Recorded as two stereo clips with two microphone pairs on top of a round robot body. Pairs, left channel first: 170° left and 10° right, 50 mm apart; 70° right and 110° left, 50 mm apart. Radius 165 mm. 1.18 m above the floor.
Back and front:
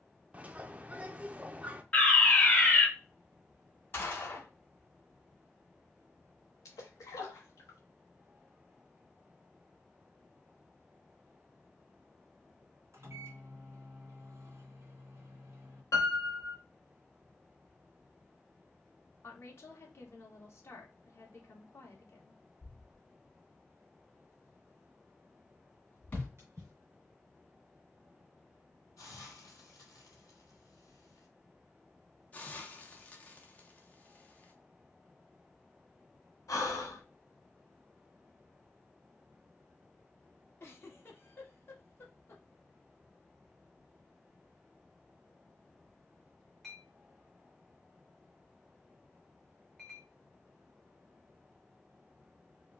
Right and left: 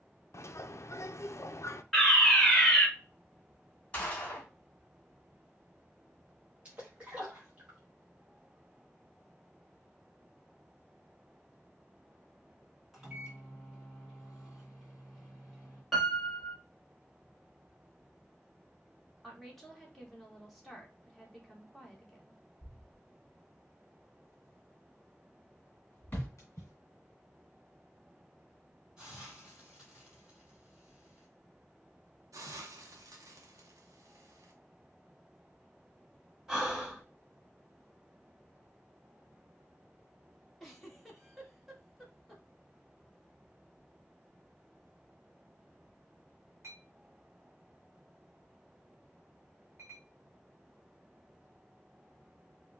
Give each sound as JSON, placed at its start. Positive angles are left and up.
{"t": 0.3, "sound": "a bird", "azimuth_deg": -75, "distance_m": 0.6}
{"t": 1.9, "sound": "a fire alarm", "azimuth_deg": -145, "distance_m": 1.8}
{"t": 3.9, "sound": "a gunshot", "azimuth_deg": -140, "distance_m": 2.0}
{"t": 6.7, "sound": "a splash", "azimuth_deg": 170, "distance_m": 0.7}
{"t": 12.9, "sound": "a microwave", "azimuth_deg": 30, "distance_m": 1.3}
{"t": 15.9, "sound": "a piano", "azimuth_deg": -165, "distance_m": 1.0}
{"t": 19.2, "sound": "a woman speaking", "azimuth_deg": -155, "distance_m": 1.6}
{"t": 22.6, "sound": "a thud", "azimuth_deg": -130, "distance_m": 2.0}
{"t": 26.4, "sound": "a splash", "azimuth_deg": -35, "distance_m": 1.2}
{"t": 29.0, "sound": "a hiss", "azimuth_deg": -175, "distance_m": 2.5}
{"t": 32.3, "sound": "a hiss", "azimuth_deg": 105, "distance_m": 0.6}
{"t": 36.5, "sound": "breathing", "azimuth_deg": -170, "distance_m": 2.5}
{"t": 40.6, "sound": "a giggle", "azimuth_deg": -155, "distance_m": 1.6}
{"t": 46.6, "sound": "a clink", "azimuth_deg": 80, "distance_m": 1.1}